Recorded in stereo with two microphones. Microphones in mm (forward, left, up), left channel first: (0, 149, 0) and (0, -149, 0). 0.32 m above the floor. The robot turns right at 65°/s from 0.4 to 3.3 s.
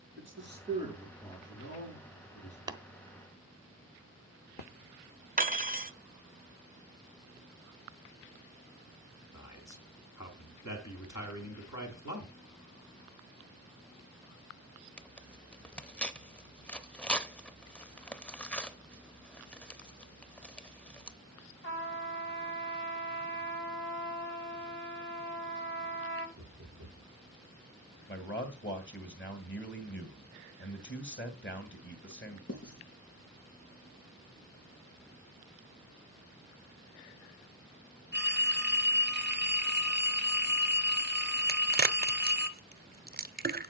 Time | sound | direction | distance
0.2 | a man speaking | 40° right | 4 m
2.7 | tapping | 15° right (ahead or behind) | 1.0 m
5.4 | cutlery clinking | 30° right (ahead or behind) | 0.6 m
9.3 | a man speaking | 65° left (ahead or behind) | 3 m
15.0 | tearing paper | 5° left (ahead or behind) | 0.7 m
21.6 | a trumpet | 40° left (ahead or behind) | 1.9 m
26.4 | knocking | 50° right (ahead or behind) | 7 m
28.1 | a man speaking | 40° left (ahead or behind) | 2 m
32.5 | writing | 55° left (ahead or behind) | 3.5 m
38.1 | a phone ringing | 35° right (ahead or behind) | 1.3 m
41.5 | a crack | 30° right (ahead or behind) | 0.5 m